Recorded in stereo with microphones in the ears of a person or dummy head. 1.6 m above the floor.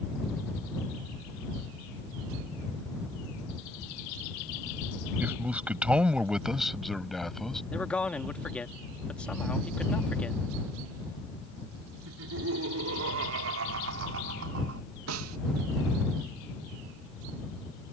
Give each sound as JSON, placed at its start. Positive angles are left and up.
{"t": 5.2, "sound": "a man speaking", "side_deg": -5}
{"t": 7.7, "sound": "a man speaking", "side_deg": 5}
{"t": 12.1, "sound": "laughter", "side_deg": -75}
{"t": 15.1, "sound": "a snare drum", "side_deg": -85}